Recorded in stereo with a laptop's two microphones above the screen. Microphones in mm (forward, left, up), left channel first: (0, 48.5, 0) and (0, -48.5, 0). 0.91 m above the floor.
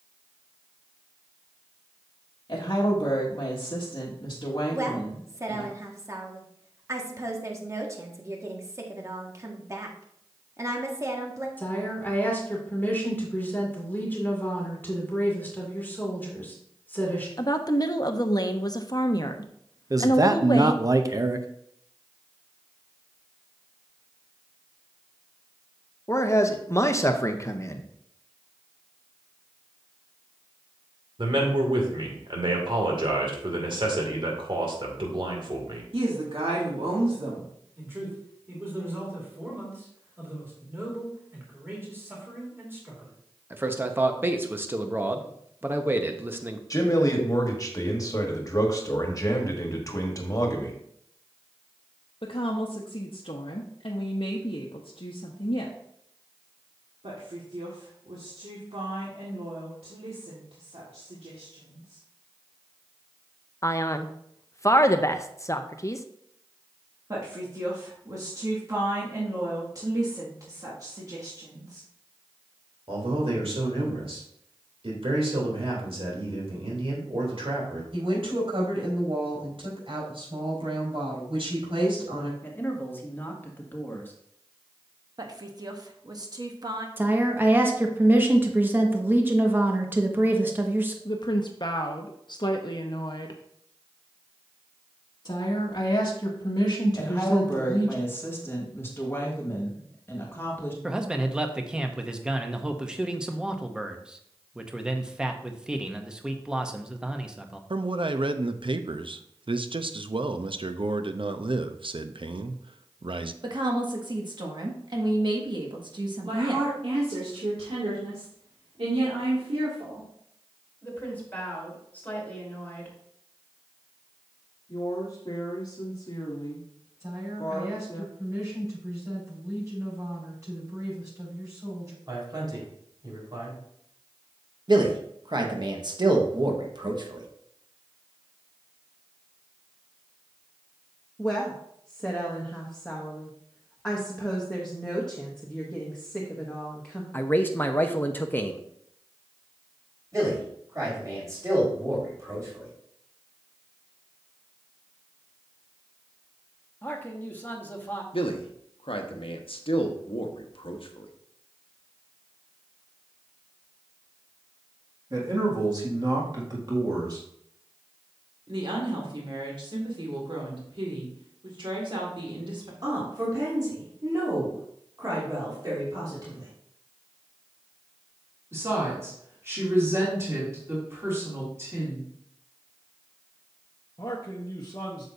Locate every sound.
2.5 s a woman speaking: 45° left (ahead or behind), 1.6 m
4.7 s a woman speaking: 30° right (ahead or behind), 1.6 m
11.6 s a woman speaking: 20° left (ahead or behind), 2 m
17.4 s a woman speaking: 45° left (ahead or behind), 0.8 m
19.9 s a man speaking: 35° right (ahead or behind), 0.6 m
26.1 s a man speaking: 30° left (ahead or behind), 0.6 m
31.2 s a man speaking: 55° right (ahead or behind), 2.5 m
35.9 s a woman speaking: 65° right (ahead or behind), 2 m
37.8 s a man speaking: 25° right (ahead or behind), 2.5 m
43.5 s a man speaking: 20° right (ahead or behind), 1.0 m
46.7 s a man speaking: 35° left (ahead or behind), 1.2 m
52.2 s a woman speaking: 65° left (ahead or behind), 0.8 m
57.0 s a woman speaking: 85° right, 1.7 m
63.6 s a man speaking: 30° left (ahead or behind), 0.5 m
67.1 s a woman speaking: 35° right (ahead or behind), 1.8 m
72.9 s a man speaking: 80° right, 3 m
77.9 s a woman speaking: 65° right (ahead or behind), 4 m
82.4 s a man speaking: 20° left (ahead or behind), 1.8 m
85.2 s a woman speaking: 45° right (ahead or behind), 0.9 m
87.0 s a woman speaking: 20° right (ahead or behind), 1.3 m
91.0 s a woman speaking: 50° left (ahead or behind), 0.7 m
95.2 s a woman speaking: 45° left (ahead or behind), 1.5 m
97.0 s a woman speaking: 25° left (ahead or behind), 1.5 m
100.8 s a man speaking: 10° right (ahead or behind), 0.6 m
107.7 s a man speaking: 60° right (ahead or behind), 0.6 m
113.4 s a woman speaking: 50° right (ahead or behind), 1.5 m
116.2 s a woman speaking: 80° right, 2.5 m
120.8 s a woman speaking: 20° left (ahead or behind), 4 m
124.7 s a woman speaking: 50° left (ahead or behind), 2.5 m
127.0 s a woman speaking: 35° right (ahead or behind), 4.5 m
132.1 s a man speaking: 45° right (ahead or behind), 4 m
134.7 s a man speaking: 50° right (ahead or behind), 1.2 m
141.2 s a woman speaking: 10° left (ahead or behind), 0.8 m
147.1 s a man speaking: 20° left (ahead or behind), 0.6 m
150.1 s a man speaking: 35° right (ahead or behind), 3.5 m
156.8 s a man speaking: 20° left (ahead or behind), 0.9 m
158.1 s a man speaking: 70° left (ahead or behind), 1.0 m
165.1 s a man speaking: 45° right (ahead or behind), 1.9 m
168.5 s a woman speaking: 55° right (ahead or behind), 2 m
172.8 s a woman speaking: 40° right (ahead or behind), 3 m
178.5 s a woman speaking: 30° right (ahead or behind), 2.5 m
184.0 s a man speaking: 30° left (ahead or behind), 0.8 m